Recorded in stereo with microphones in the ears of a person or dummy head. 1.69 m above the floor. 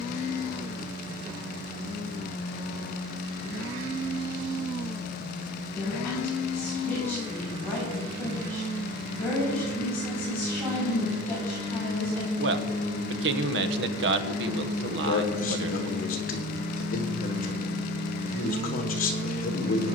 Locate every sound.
5.8 s a woman speaking: 10° left (ahead or behind), 9 m
12.4 s a man speaking: 70° right (ahead or behind), 1.3 m
14.9 s a man speaking: 50° left (ahead or behind), 2.5 m